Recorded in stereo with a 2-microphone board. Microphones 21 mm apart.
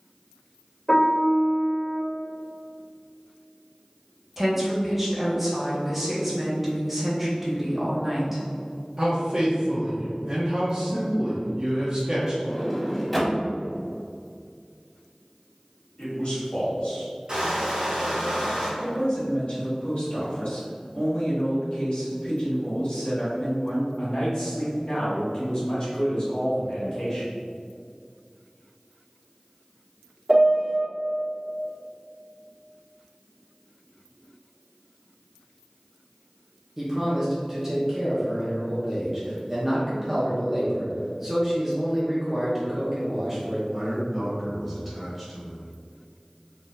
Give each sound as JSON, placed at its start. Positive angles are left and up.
{"t": 0.9, "sound": "a piano", "side_deg": 30, "distance_m": 1.9}
{"t": 4.4, "sound": "a woman speaking", "side_deg": -15, "distance_m": 0.9}
{"t": 9.0, "sound": "a man speaking", "side_deg": -40, "distance_m": 0.7}
{"t": 12.4, "sound": "a sliding door", "side_deg": 0, "distance_m": 0.7}
{"t": 16.0, "sound": "a man speaking", "side_deg": 55, "distance_m": 1.8}
{"t": 17.3, "sound": "crushing", "side_deg": -45, "distance_m": 1.6}
{"t": 18.8, "sound": "a woman speaking", "side_deg": 55, "distance_m": 1.8}
{"t": 24.0, "sound": "a man speaking", "side_deg": 35, "distance_m": 1.1}
{"t": 30.3, "sound": "a piano", "side_deg": -30, "distance_m": 1.7}
{"t": 36.8, "sound": "a man speaking", "side_deg": -20, "distance_m": 0.7}
{"t": 43.7, "sound": "a man speaking", "side_deg": -10, "distance_m": 1.5}